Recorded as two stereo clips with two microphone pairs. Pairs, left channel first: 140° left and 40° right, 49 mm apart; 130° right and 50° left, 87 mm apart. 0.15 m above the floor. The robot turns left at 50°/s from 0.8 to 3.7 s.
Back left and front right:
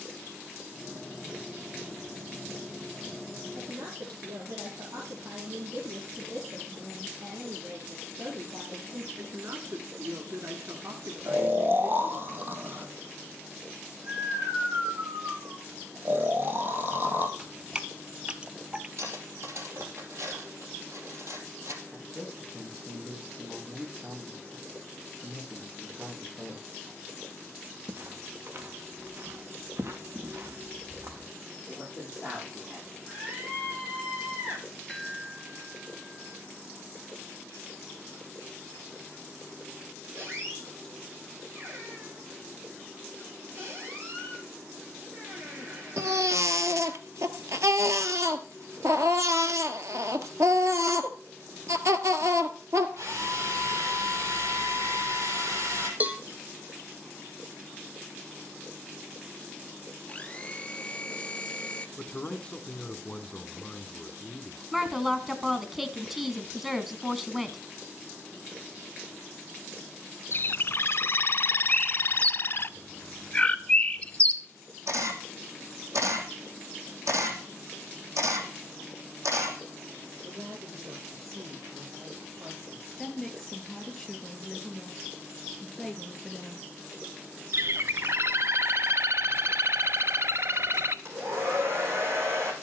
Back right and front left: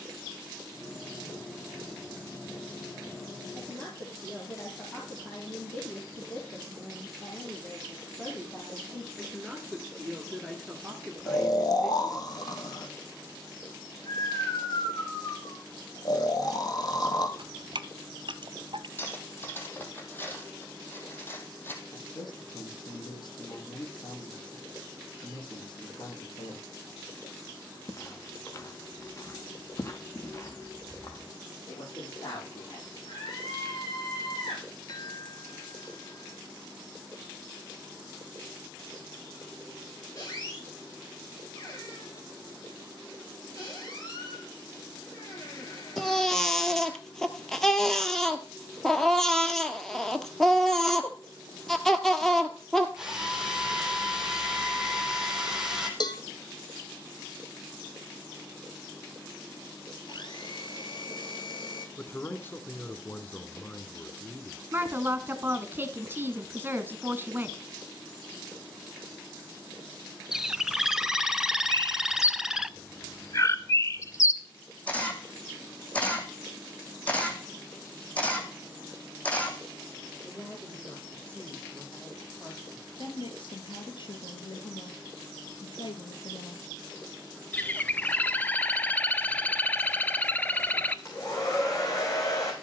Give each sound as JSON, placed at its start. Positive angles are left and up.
{"t": 3.5, "sound": "a woman speaking", "azimuth_deg": -55, "distance_m": 4.5}
{"t": 9.2, "sound": "a woman speaking", "azimuth_deg": -45, "distance_m": 2.5}
{"t": 11.3, "sound": "snoring", "azimuth_deg": -90, "distance_m": 2.5}
{"t": 17.4, "sound": "dripping", "azimuth_deg": 25, "distance_m": 0.7}
{"t": 19.0, "sound": "cutlery clinking", "azimuth_deg": -70, "distance_m": 3.0}
{"t": 21.9, "sound": "a man speaking", "azimuth_deg": -100, "distance_m": 7.0}
{"t": 27.9, "sound": "footsteps", "azimuth_deg": -80, "distance_m": 1.8}
{"t": 31.7, "sound": "a man speaking", "azimuth_deg": -115, "distance_m": 8.5}
{"t": 33.1, "sound": "a scream", "azimuth_deg": -105, "distance_m": 7.5}
{"t": 34.9, "sound": "a chime", "azimuth_deg": -140, "distance_m": 2.5}
{"t": 40.1, "sound": "a squeak", "azimuth_deg": -90, "distance_m": 9.5}
{"t": 46.0, "sound": "a baby crying", "azimuth_deg": -50, "distance_m": 1.3}
{"t": 53.0, "sound": "a drill", "azimuth_deg": -40, "distance_m": 3.5}
{"t": 56.0, "sound": "a cowbell", "azimuth_deg": -100, "distance_m": 1.4}
{"t": 60.1, "sound": "a blender", "azimuth_deg": -155, "distance_m": 1.3}
{"t": 62.0, "sound": "a man speaking", "azimuth_deg": -170, "distance_m": 1.5}
{"t": 64.7, "sound": "a woman speaking", "azimuth_deg": 35, "distance_m": 1.3}
{"t": 70.3, "sound": "a bird", "azimuth_deg": 125, "distance_m": 0.5}
{"t": 71.7, "sound": "a bird", "azimuth_deg": -165, "distance_m": 1.2}
{"t": 74.9, "sound": "a camera shutter", "azimuth_deg": -60, "distance_m": 3.0}
{"t": 80.2, "sound": "a man speaking", "azimuth_deg": -65, "distance_m": 6.0}
{"t": 83.0, "sound": "a woman speaking", "azimuth_deg": -130, "distance_m": 4.0}
{"t": 87.5, "sound": "a bird", "azimuth_deg": -65, "distance_m": 0.8}
{"t": 91.0, "sound": "a hair dryer", "azimuth_deg": -80, "distance_m": 4.5}